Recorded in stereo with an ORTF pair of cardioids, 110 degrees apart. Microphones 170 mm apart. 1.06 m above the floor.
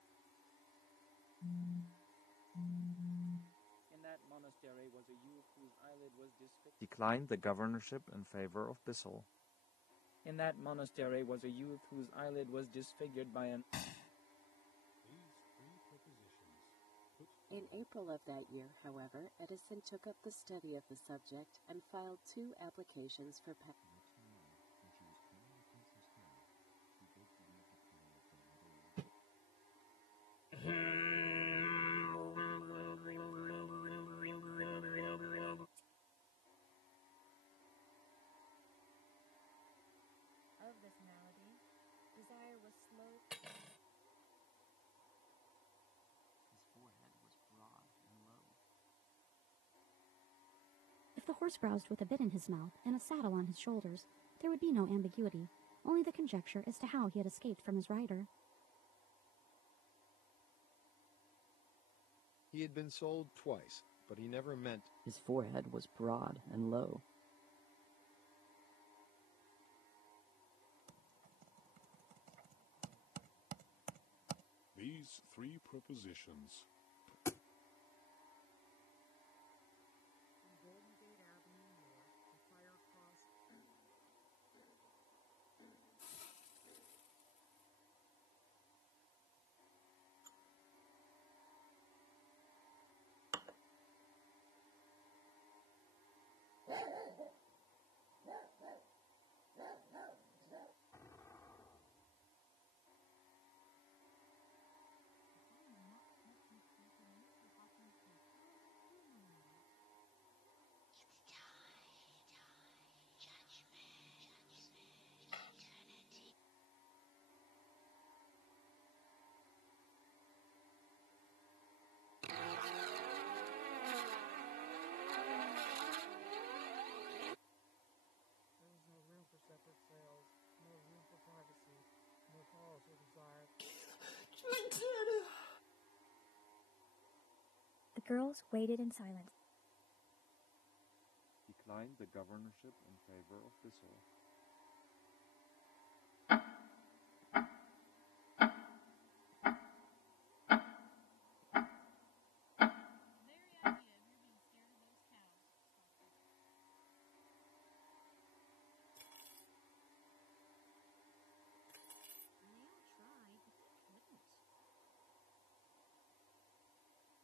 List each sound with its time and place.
1.4 s a phone buzzing: 20° left
3.9 s a man speaking: 55° right
6.8 s a man speaking: 15° left
10.2 s a man speaking: 60° left
13.7 s a gunshot: 60° left
15.0 s a man speaking: 45° left
17.5 s a woman speaking: 25° right
23.8 s a man speaking: 55° right
29.0 s a whoosh: 50° right
30.5 s singing: 30° left
35.8 s scissors: 60° right
40.6 s a woman speaking: 65° right
43.3 s cutlery clinking: 5° right
46.5 s a man speaking: 5° right
51.2 s a woman speaking: 45° right
62.5 s a man speaking: 55° left
65.1 s a man speaking: 25° right
70.9 s typing on a keyboard: 55° right
74.8 s a man speaking: 50° left
77.2 s a thud: 15° left
80.4 s a woman speaking: 15° left
83.5 s ticking: 25° left
86.0 s a hiss: 45° left
90.3 s dishes clattering: 20° right
96.7 s a dog barking: 25° right
100.9 s an explosion: 15° left
105.3 s a woman speaking: 40° left
110.9 s whispering: straight ahead
115.3 s a clap: 35° left
122.2 s a zipper: 65° right
128.6 s a woman speaking: straight ahead
133.6 s a sneeze: 30° left
138.0 s a woman speaking: 15° left
141.5 s a man speaking: 50° left
146.3 s ticking: 60° left
153.1 s a woman speaking: 50° left
159.0 s cutlery clinking: 10° right
162.4 s a woman speaking: 70° right